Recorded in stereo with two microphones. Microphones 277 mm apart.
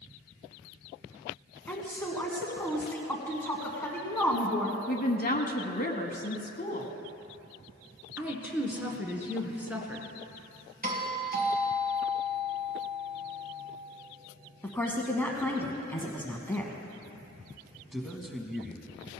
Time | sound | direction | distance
1.7 | a woman speaking | 5° left (ahead or behind) | 1.5 m
4.9 | a woman speaking | 30° left (ahead or behind) | 1.1 m
8.2 | a woman speaking | 5° right (ahead or behind) | 1.9 m
10.8 | a doorbell | 30° right (ahead or behind) | 1.6 m
14.6 | a woman speaking | 5° left (ahead or behind) | 1.0 m
17.9 | a man speaking | centre (ahead or behind) | 1.1 m